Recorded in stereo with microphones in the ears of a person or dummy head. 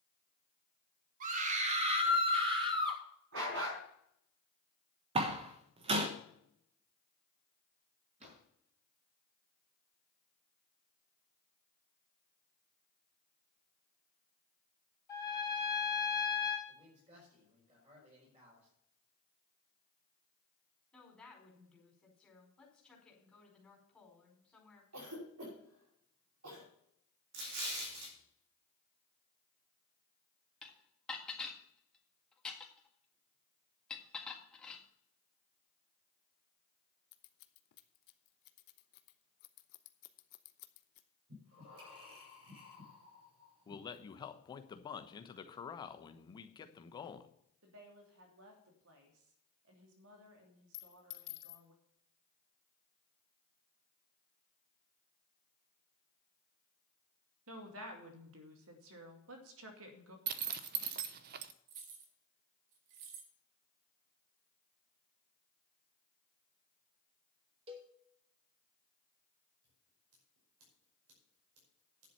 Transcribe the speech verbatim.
The wind's gusty and we've got hardly any ballast. No, that wouldn't do, said Cyril. Let's chuck it and go to the North Pole or somewhere. We'll let you help point the bunch into the corral when we get them going. The bailiff had left the place, and his mother and his daughter had gone with. No, that wouldn't do, said Cyril. Let's chuck it and go.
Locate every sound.
1.2 s a scream: 45° right (ahead or behind), 2 m; by 3.0 s 25° right (ahead or behind), 3.5 m
3.3 s a dog barking: 75° right (ahead or behind), 4.5 m
5.2 s a door slam: 30° right (ahead or behind), 0.9 m
8.2 s a drawer: 35° right (ahead or behind), 5 m
15.1 s a trumpet: 20° left (ahead or behind), 3.5 m
16.7 s a man speaking: 35° right (ahead or behind), 5 m
20.9 s a woman speaking: 5° left (ahead or behind), 5 m
24.9 s a cough: 85° right, 5 m
27.3 s an explosion: 65° right (ahead or behind), 2.5 m
30.6 s dishes clattering: 5° left (ahead or behind), 1.6 m
37.1 s scissors: 55° left (ahead or behind), 0.8 m
41.3 s breathing: 80° right, 6 m
43.6 s a man speaking: 25° left (ahead or behind), 1.1 m
47.6 s a woman speaking: 75° right (ahead or behind), 3 m
50.7 s a clink: 80° left, 3.5 m
57.5 s a woman speaking: 80° right, 2 m
60.3 s a zipper: 55° right (ahead or behind), 0.7 m
61.7 s keys jangling: 50° right (ahead or behind), 0.9 m
67.7 s a cowbell: 30° right (ahead or behind), 2 m
69.6 s scissors: 80° right, 5 m